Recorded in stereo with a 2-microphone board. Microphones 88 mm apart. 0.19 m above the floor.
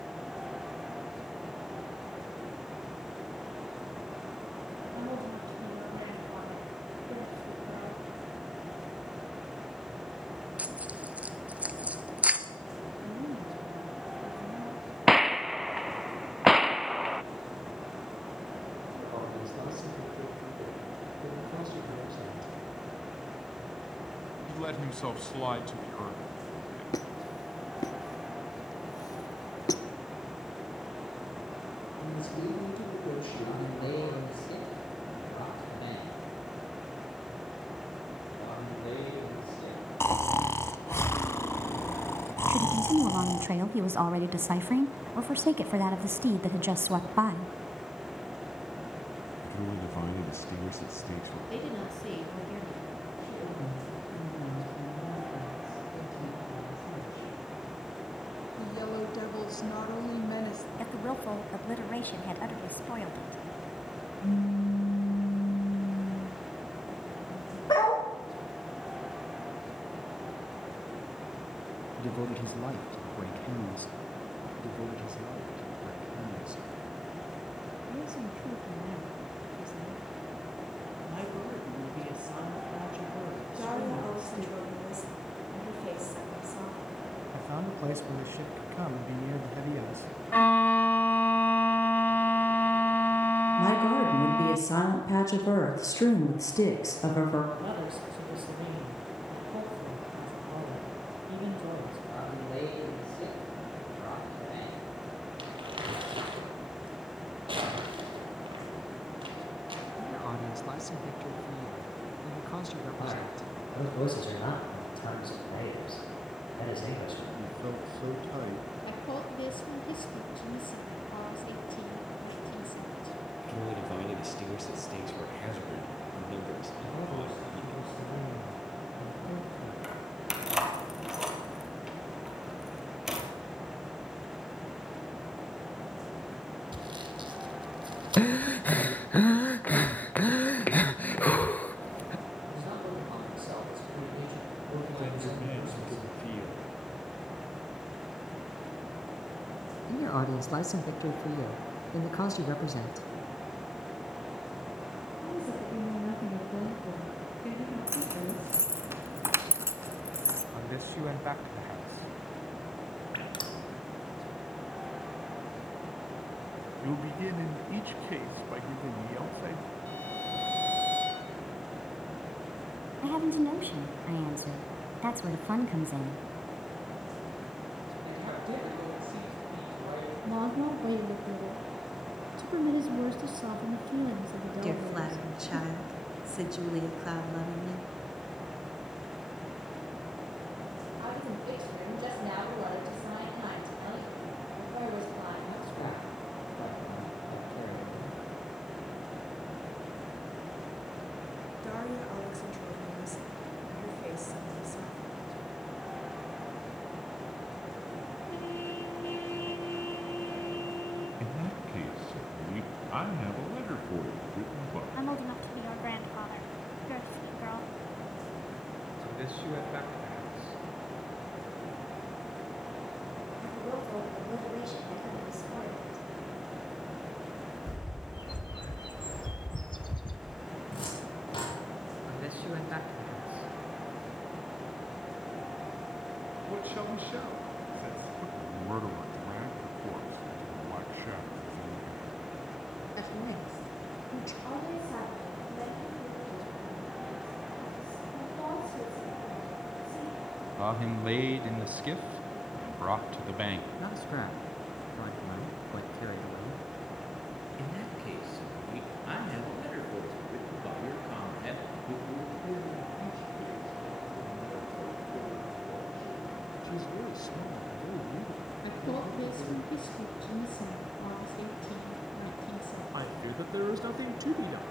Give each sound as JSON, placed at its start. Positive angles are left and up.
{"t": 4.9, "sound": "a woman speaking", "side_deg": -50, "distance_m": 5.5}
{"t": 10.6, "sound": "tearing paper", "side_deg": -15, "distance_m": 1.1}
{"t": 13.0, "sound": "a woman speaking", "side_deg": -50, "distance_m": 2.5}
{"t": 15.1, "sound": "a gunshot", "side_deg": -5, "distance_m": 0.5}
{"t": 18.8, "sound": "a man speaking", "side_deg": -55, "distance_m": 9.5}
{"t": 24.5, "sound": "a man speaking", "side_deg": 10, "distance_m": 1.3}
{"t": 26.9, "sound": "a squeak", "side_deg": 45, "distance_m": 0.9}
{"t": 32.0, "sound": "a woman speaking", "side_deg": 80, "distance_m": 9.0}
{"t": 33.4, "sound": "a man speaking", "side_deg": 60, "distance_m": 4.0}
{"t": 38.4, "sound": "a man speaking", "side_deg": 75, "distance_m": 7.0}
{"t": 40.0, "sound": "snoring", "side_deg": 30, "distance_m": 1.3}
{"t": 42.5, "sound": "a woman speaking", "side_deg": -25, "distance_m": 1.2}
{"t": 49.4, "sound": "a man speaking", "side_deg": 30, "distance_m": 1.2}
{"t": 51.5, "sound": "a woman speaking", "side_deg": 5, "distance_m": 5.0}
{"t": 53.2, "sound": "a woman speaking", "side_deg": 40, "distance_m": 9.0}
{"t": 58.6, "sound": "a woman speaking", "side_deg": 50, "distance_m": 2.5}
{"t": 60.8, "sound": "a woman speaking", "side_deg": 20, "distance_m": 1.3}
{"t": 64.2, "sound": "a pop", "side_deg": 60, "distance_m": 1.2}
{"t": 67.7, "sound": "a dog barking", "side_deg": 50, "distance_m": 7.5}
{"t": 72.0, "sound": "a man speaking", "side_deg": 15, "distance_m": 1.4}
{"t": 74.6, "sound": "a man speaking", "side_deg": -15, "distance_m": 2.5}
{"t": 77.9, "sound": "a woman speaking", "side_deg": -10, "distance_m": 4.0}
{"t": 81.1, "sound": "a woman speaking", "side_deg": -10, "distance_m": 5.5}
{"t": 83.5, "sound": "a woman speaking", "side_deg": -5, "distance_m": 6.0}
{"t": 87.3, "sound": "a man speaking", "side_deg": -30, "distance_m": 1.9}
{"t": 90.3, "sound": "a violin", "side_deg": 20, "distance_m": 1.2}
{"t": 93.6, "sound": "a woman speaking", "side_deg": 40, "distance_m": 5.0}
{"t": 97.5, "sound": "a man speaking", "side_deg": -75, "distance_m": 6.5}
{"t": 102.1, "sound": "a man speaking", "side_deg": 10, "distance_m": 7.5}
{"t": 105.4, "sound": "crumpling", "side_deg": -75, "distance_m": 4.5}
{"t": 110.0, "sound": "a man speaking", "side_deg": 0, "distance_m": 1.9}
{"t": 113.0, "sound": "a man speaking", "side_deg": 65, "distance_m": 9.0}
{"t": 117.4, "sound": "a man speaking", "side_deg": -55, "distance_m": 2.5}
{"t": 118.8, "sound": "a woman speaking", "side_deg": 70, "distance_m": 3.5}
{"t": 123.4, "sound": "a man speaking", "side_deg": -5, "distance_m": 4.5}
{"t": 126.8, "sound": "a man speaking", "side_deg": 65, "distance_m": 2.5}
{"t": 129.8, "sound": "keys jangling", "side_deg": -5, "distance_m": 4.0}
{"t": 136.7, "sound": "sawing", "side_deg": -65, "distance_m": 2.5}
{"t": 138.2, "sound": "breathing", "side_deg": 20, "distance_m": 0.9}
{"t": 142.5, "sound": "a man speaking", "side_deg": -70, "distance_m": 10.0}
{"t": 145.0, "sound": "a man speaking", "side_deg": 15, "distance_m": 4.0}
{"t": 149.9, "sound": "a man speaking", "side_deg": 40, "distance_m": 1.7}
{"t": 155.2, "sound": "a woman speaking", "side_deg": 15, "distance_m": 3.5}
{"t": 157.9, "sound": "keys jangling", "side_deg": -30, "distance_m": 1.1}
{"t": 160.5, "sound": "a man speaking", "side_deg": -30, "distance_m": 1.1}
{"t": 163.1, "sound": "dripping", "side_deg": 65, "distance_m": 2.0}
{"t": 166.8, "sound": "a man speaking", "side_deg": -20, "distance_m": 1.0}
{"t": 169.9, "sound": "a violin", "side_deg": 20, "distance_m": 2.0}
{"t": 173.0, "sound": "a woman speaking", "side_deg": -20, "distance_m": 1.4}
{"t": 178.1, "sound": "a woman speaking", "side_deg": -85, "distance_m": 9.5}
{"t": 180.2, "sound": "a woman speaking", "side_deg": -55, "distance_m": 2.5}
{"t": 184.6, "sound": "a woman speaking", "side_deg": -10, "distance_m": 2.5}
{"t": 191.0, "sound": "a woman speaking", "side_deg": -60, "distance_m": 8.5}
{"t": 195.5, "sound": "a man speaking", "side_deg": 60, "distance_m": 7.5}
{"t": 201.6, "sound": "a woman speaking", "side_deg": 0, "distance_m": 4.0}
{"t": 208.3, "sound": "a trumpet", "side_deg": 25, "distance_m": 3.5}
{"t": 211.2, "sound": "a man speaking", "side_deg": -5, "distance_m": 1.4}
{"t": 214.9, "sound": "a woman speaking", "side_deg": 25, "distance_m": 1.3}
{"t": 219.0, "sound": "a man speaking", "side_deg": -15, "distance_m": 3.0}
{"t": 223.4, "sound": "a woman speaking", "side_deg": -5, "distance_m": 8.5}
{"t": 227.7, "sound": "a bird", "side_deg": 60, "distance_m": 1.2}
{"t": 230.7, "sound": "a cupboard door", "side_deg": 75, "distance_m": 7.5}
{"t": 232.1, "sound": "a man speaking", "side_deg": -15, "distance_m": 2.5}
{"t": 236.5, "sound": "a man speaking", "side_deg": -20, "distance_m": 3.5}
{"t": 238.2, "sound": "a man speaking", "side_deg": -30, "distance_m": 1.0}
{"t": 243.0, "sound": "a woman speaking", "side_deg": 35, "distance_m": 3.5}
{"t": 244.4, "sound": "a woman speaking", "side_deg": 10, "distance_m": 9.0}
{"t": 250.6, "sound": "a man speaking", "side_deg": -15, "distance_m": 1.4}
{"t": 253.8, "sound": "a man speaking", "side_deg": 50, "distance_m": 1.9}
{"t": 257.6, "sound": "a man speaking", "side_deg": 0, "distance_m": 4.5}
{"t": 262.1, "sound": "a man speaking", "side_deg": 25, "distance_m": 5.0}
{"t": 266.6, "sound": "a man speaking", "side_deg": 50, "distance_m": 1.9}
{"t": 268.6, "sound": "a woman speaking", "side_deg": 65, "distance_m": 2.5}
{"t": 272.9, "sound": "a woman speaking", "side_deg": -50, "distance_m": 2.0}